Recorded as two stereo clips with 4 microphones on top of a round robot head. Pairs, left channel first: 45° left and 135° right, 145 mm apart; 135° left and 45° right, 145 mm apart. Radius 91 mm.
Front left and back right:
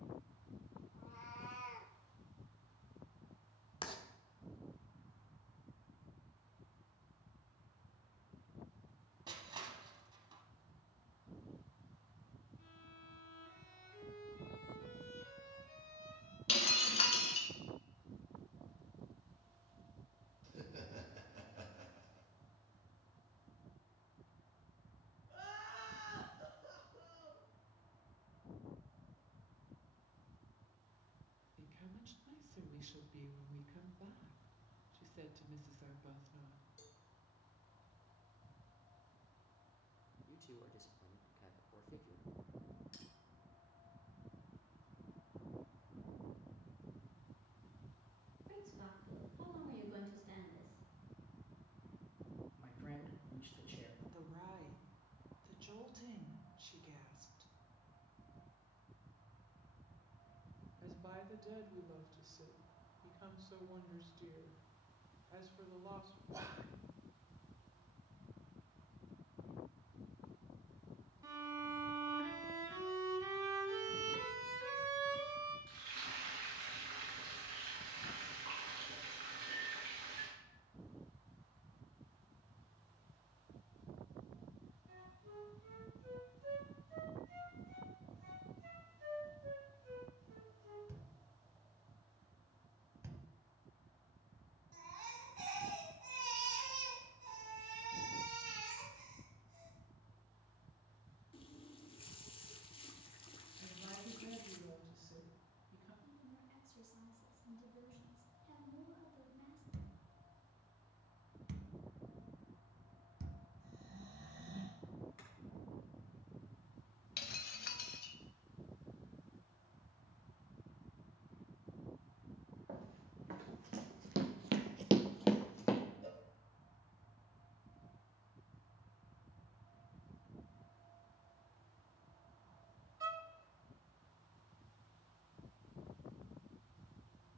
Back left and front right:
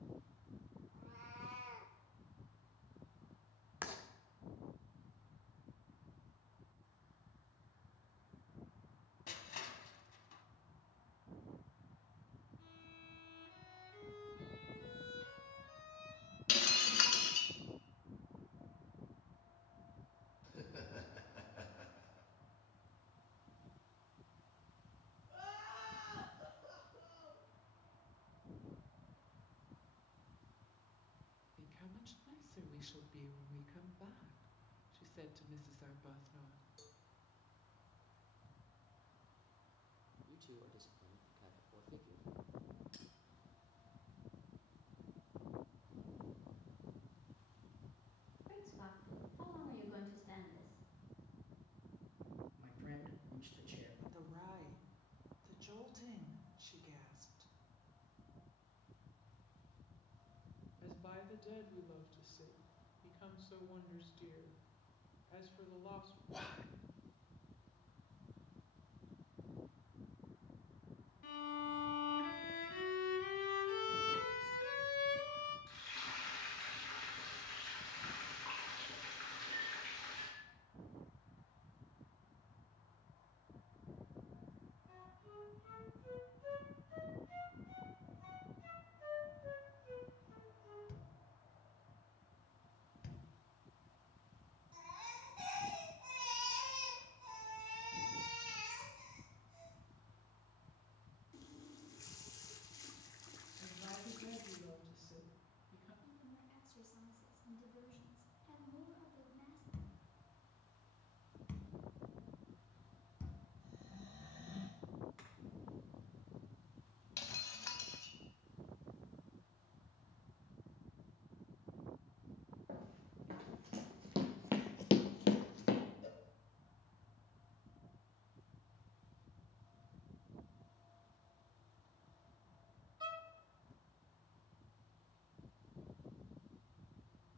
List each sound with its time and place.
0.9 s a cat meowing: straight ahead, 1.9 m; by 1.9 s 25° left, 0.7 m
3.8 s writing: 25° left, 1.2 m
9.3 s crushing: 165° left, 0.9 m
12.6 s a violin: 75° left, 2.5 m
16.5 s breaking glass: 95° left, 1.3 m
20.4 s laughter: 150° right, 1.9 m
25.3 s crying: 110° right, 3 m
31.6 s a woman speaking: 135° right, 1.3 m
36.8 s a cowbell: 45° left, 1.3 m
40.3 s a man speaking: 10° right, 1.1 m
42.9 s a bell: 55° left, 2.5 m
48.5 s a woman speaking: 155° right, 5 m
52.6 s a man speaking: 30° right, 2.5 m
54.0 s a woman speaking: 95° right, 1.8 m
60.8 s a woman speaking: 170° left, 1.6 m
66.3 s whispering: 140° right, 0.7 m
71.2 s a violin: 160° left, 2.0 m
75.7 s frying: 140° right, 6 m
79.3 s a clink: 100° right, 4.5 m
84.9 s a flute: 125° right, 6 m
90.9 s a thud: 155° left, 0.9 m
94.7 s a baby crying: 100° right, 3.5 m
101.3 s a running tap: 80° left, 0.9 m
103.6 s a woman speaking: 140° right, 5 m
106.0 s a woman speaking: 140° right, 4 m
109.7 s a thud: 145° right, 0.8 m
113.6 s snoring: 125° right, 6.5 m
115.2 s chopping: 40° left, 3.5 m
117.2 s breaking glass: 65° left, 0.7 m
122.7 s running footsteps: 90° right, 3 m; by 125.9 s 115° left, 1.4 m
126.0 s a cowbell: straight behind, 1.4 m
133.0 s a violin: 85° right, 0.9 m